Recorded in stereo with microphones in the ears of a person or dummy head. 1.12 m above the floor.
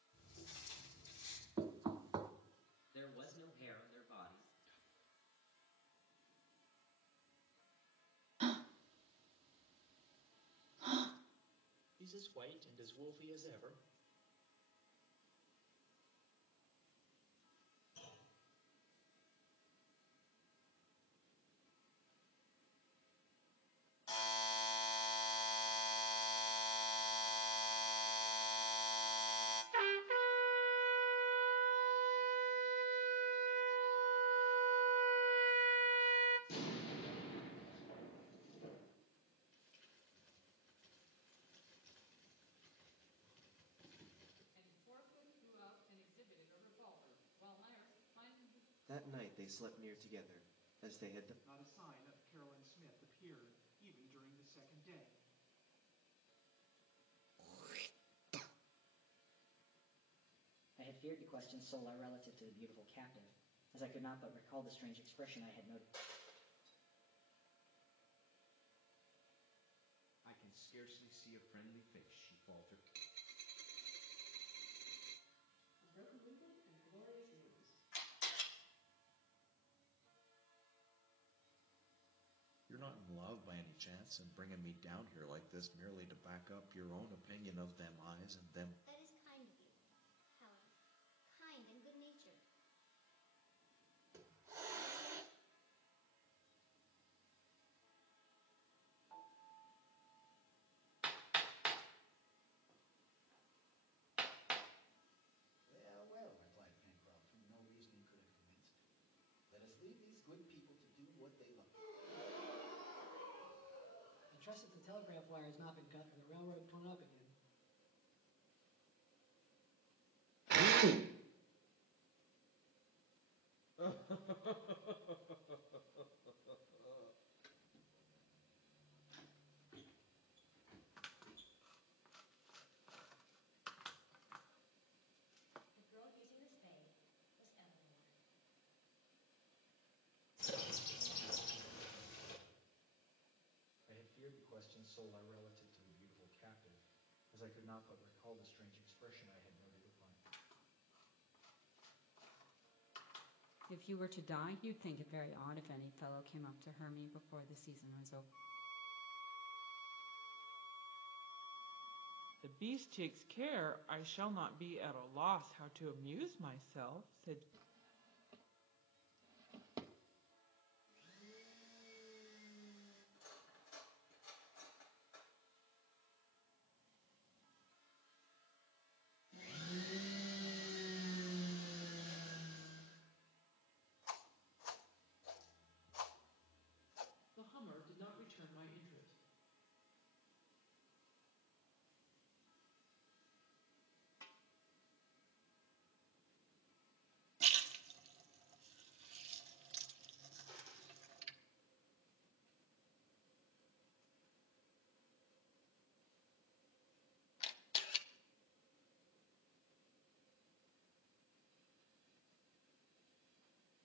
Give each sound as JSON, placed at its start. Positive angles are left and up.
{"t": 0.1, "sound": "writing", "side_deg": 75, "distance_m": 3.0}
{"t": 1.6, "sound": "knocking", "side_deg": -20, "distance_m": 0.8}
{"t": 2.9, "sound": "a man speaking", "side_deg": 80, "distance_m": 4.0}
{"t": 4.7, "sound": "whispering", "side_deg": 35, "distance_m": 2.5}
{"t": 8.4, "sound": "a gasp", "side_deg": -35, "distance_m": 1.0}
{"t": 12.0, "sound": "a man speaking", "side_deg": -25, "distance_m": 1.7}
{"t": 18.0, "sound": "a clunk", "side_deg": 70, "distance_m": 7.0}
{"t": 24.1, "sound": "a buzzer", "side_deg": 25, "distance_m": 1.5}
{"t": 29.7, "sound": "a trumpet", "side_deg": -30, "distance_m": 0.6}
{"t": 36.5, "sound": "an explosion", "side_deg": 80, "distance_m": 4.5}
{"t": 39.5, "sound": "crumpling", "side_deg": 5, "distance_m": 6.0}
{"t": 44.5, "sound": "a man speaking", "side_deg": 55, "distance_m": 8.0}
{"t": 48.9, "sound": "a man speaking", "side_deg": -25, "distance_m": 1.2}
{"t": 51.4, "sound": "a man speaking", "side_deg": 10, "distance_m": 7.0}
{"t": 57.4, "sound": "throat clearing", "side_deg": -50, "distance_m": 0.5}
{"t": 60.8, "sound": "a man speaking", "side_deg": 30, "distance_m": 2.0}
{"t": 65.9, "sound": "a dropped coin", "side_deg": 25, "distance_m": 7.0}
{"t": 70.2, "sound": "a man speaking", "side_deg": 65, "distance_m": 1.4}
{"t": 72.9, "sound": "a dropped coin", "side_deg": -20, "distance_m": 0.6}
{"t": 75.8, "sound": "a woman speaking", "side_deg": 60, "distance_m": 8.5}
{"t": 77.9, "sound": "a camera shutter", "side_deg": 60, "distance_m": 2.5}
{"t": 82.7, "sound": "a man speaking", "side_deg": -15, "distance_m": 1.0}
{"t": 88.9, "sound": "a woman speaking", "side_deg": 80, "distance_m": 3.5}
{"t": 94.1, "sound": "a hiss", "side_deg": -15, "distance_m": 1.4}
{"t": 99.1, "sound": "a piano", "side_deg": 5, "distance_m": 3.5}
{"t": 101.0, "sound": "hammering", "side_deg": -5, "distance_m": 1.4}
{"t": 105.7, "sound": "a man speaking", "side_deg": 30, "distance_m": 4.0}
{"t": 111.7, "sound": "a gasp", "side_deg": 60, "distance_m": 8.0}
{"t": 114.3, "sound": "a man speaking", "side_deg": 40, "distance_m": 2.0}
{"t": 120.5, "sound": "a drill", "side_deg": -50, "distance_m": 0.8}
{"t": 123.8, "sound": "laughter", "side_deg": 60, "distance_m": 1.0}
{"t": 127.4, "sound": "footsteps", "side_deg": 15, "distance_m": 1.1}
{"t": 131.0, "sound": "scissors", "side_deg": 5, "distance_m": 0.7}
{"t": 135.8, "sound": "a woman speaking", "side_deg": 75, "distance_m": 6.5}
{"t": 140.4, "sound": "a bird", "side_deg": 70, "distance_m": 6.0}
{"t": 143.9, "sound": "a man speaking", "side_deg": 25, "distance_m": 4.5}
{"t": 150.2, "sound": "scissors", "side_deg": 40, "distance_m": 2.5}
{"t": 153.7, "sound": "a woman speaking", "side_deg": 55, "distance_m": 0.8}
{"t": 158.3, "sound": "a violin", "side_deg": 15, "distance_m": 1.6}
{"t": 162.4, "sound": "a woman speaking", "side_deg": -35, "distance_m": 0.5}
{"t": 167.5, "sound": "a drawer", "side_deg": -20, "distance_m": 0.7}
{"t": 170.9, "sound": "a blender", "side_deg": 70, "distance_m": 6.5}
{"t": 173.1, "sound": "cutlery clinking", "side_deg": 85, "distance_m": 3.5}
{"t": 179.3, "sound": "a blender", "side_deg": 80, "distance_m": 9.0}
{"t": 184.1, "sound": "a whoosh", "side_deg": 75, "distance_m": 0.5}
{"t": 187.4, "sound": "a woman speaking", "side_deg": 60, "distance_m": 3.5}
{"t": 194.2, "sound": "a snare drum", "side_deg": 20, "distance_m": 1.0}
{"t": 197.4, "sound": "a splash", "side_deg": -30, "distance_m": 1.0}
{"t": 200.5, "sound": "a dropped coin", "side_deg": 30, "distance_m": 6.0}
{"t": 207.4, "sound": "a camera shutter", "side_deg": 35, "distance_m": 0.8}